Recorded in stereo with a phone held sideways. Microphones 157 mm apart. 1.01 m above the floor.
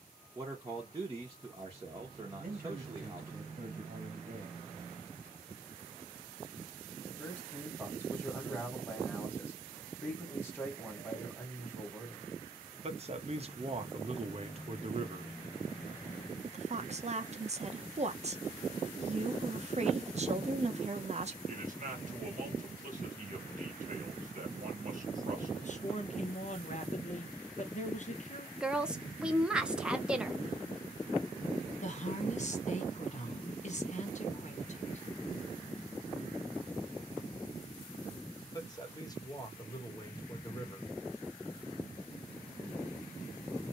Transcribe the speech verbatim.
what are called duties to ourselves. They're not socially obligated. The first three thoughts, which are unraveled by analysis, frequently strike one by their unusual wording. Let's at least walk a little way toward the river. The fox laughed and said, "What? You who are afraid of the children of Herod Lazarus?" It is not to a multiplicity of details that one must trust. The swarm came on rapidly, but there was a cure. Girls, we must have dinner. The harness they put on is antiquated. Let's at least walk a little way toward the river.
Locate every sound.
0.3 s a man speaking: 25° right (ahead or behind), 1.0 m
2.4 s a man speaking: 70° right (ahead or behind), 1.5 m
7.1 s a man speaking: 5° left (ahead or behind), 1.5 m
12.8 s a man speaking: 40° right (ahead or behind), 0.9 m
16.4 s a woman speaking: 45° right (ahead or behind), 0.6 m
21.5 s a man speaking: 55° right (ahead or behind), 1.4 m
25.6 s a man speaking: 50° left (ahead or behind), 0.7 m
28.6 s a woman speaking: 5° right (ahead or behind), 0.5 m
31.8 s a woman speaking: 50° left (ahead or behind), 1.1 m
38.5 s a man speaking: 25° left (ahead or behind), 1.1 m